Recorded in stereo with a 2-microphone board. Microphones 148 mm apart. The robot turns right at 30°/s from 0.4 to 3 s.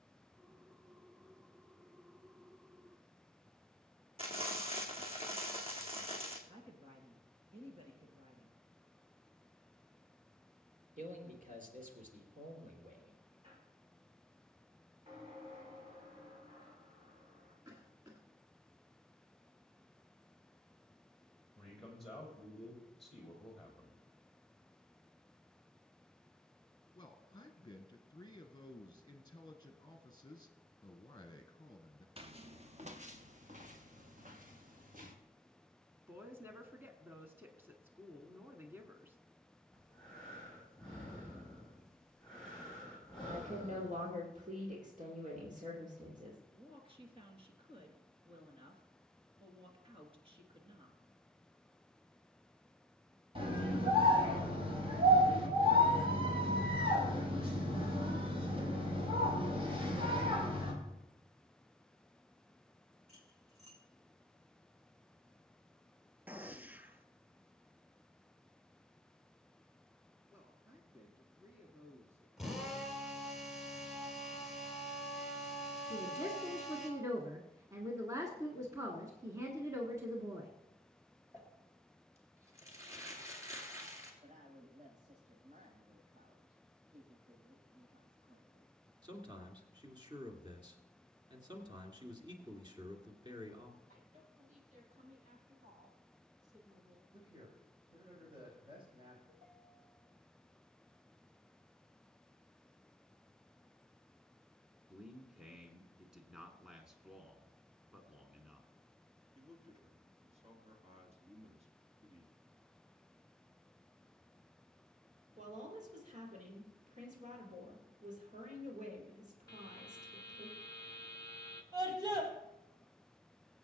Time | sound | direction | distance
4.2 | frying | 35° right (ahead or behind) | 2.5 m
6.5 | a man speaking | 45° right (ahead or behind) | 1.9 m
11.0 | a man speaking | 60° right (ahead or behind) | 3 m
13.4 | a squeak | 40° right (ahead or behind) | 7 m
17.6 | a cough | 25° right (ahead or behind) | 1.8 m
21.6 | a man speaking | centre (ahead or behind) | 4.5 m
26.9 | a man speaking | 30° left (ahead or behind) | 1.4 m
32.2 | footsteps | 35° right (ahead or behind) | 1.6 m
36.1 | a woman speaking | 15° right (ahead or behind) | 1.2 m
39.7 | breathing | 5° left (ahead or behind) | 6 m
43.2 | a woman speaking | 55° right (ahead or behind) | 3.5 m
46.5 | a woman speaking | 35° right (ahead or behind) | 2 m
53.4 | a scream | 40° right (ahead or behind) | 5.5 m
63.1 | cutlery clinking | 45° right (ahead or behind) | 4.5 m
66.3 | a gunshot | 10° right (ahead or behind) | 0.6 m
70.3 | a man speaking | 20° right (ahead or behind) | 1.4 m
72.4 | a drill | 5° right (ahead or behind) | 4 m
75.9 | a woman speaking | 20° right (ahead or behind) | 1.4 m
81.3 | crumpling | 20° right (ahead or behind) | 2.5 m
84.2 | a woman speaking | 65° right (ahead or behind) | 7 m
89.0 | a man speaking | 30° right (ahead or behind) | 2 m
93.9 | a woman speaking | 60° right (ahead or behind) | 6 m
97.1 | a man speaking | 35° right (ahead or behind) | 6 m
99.3 | a ringtone | 60° right (ahead or behind) | 4 m
104.9 | a man speaking | 5° right (ahead or behind) | 1.4 m
109.3 | a man speaking | 40° right (ahead or behind) | 1.9 m
115.4 | a woman speaking | 55° right (ahead or behind) | 4 m
119.5 | a buzzer | 25° left (ahead or behind) | 0.8 m
121.7 | a scream | 30° right (ahead or behind) | 4.5 m